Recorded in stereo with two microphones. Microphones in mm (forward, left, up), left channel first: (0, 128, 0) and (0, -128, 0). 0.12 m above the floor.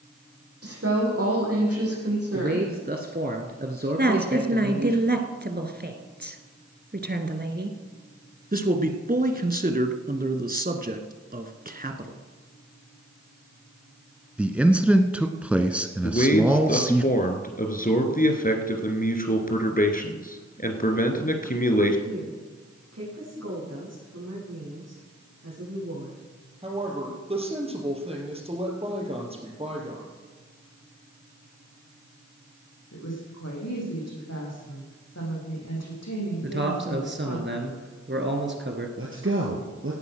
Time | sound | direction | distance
0.6 | a woman speaking | 65° right (ahead or behind) | 6 m
2.3 | a man speaking | 40° right (ahead or behind) | 1.4 m
4.0 | a woman speaking | 40° right (ahead or behind) | 1.6 m
8.5 | a man speaking | 35° right (ahead or behind) | 1.2 m
14.4 | a man speaking | 5° right (ahead or behind) | 1.0 m
16.0 | a man speaking | 35° left (ahead or behind) | 1.9 m
22.1 | a woman speaking | 75° right (ahead or behind) | 6.5 m
26.6 | a woman speaking | 20° right (ahead or behind) | 3.5 m
32.9 | a woman speaking | 75° left (ahead or behind) | 6 m
36.4 | a man speaking | 45° right (ahead or behind) | 2 m
39.0 | a man speaking | 55° right (ahead or behind) | 2.0 m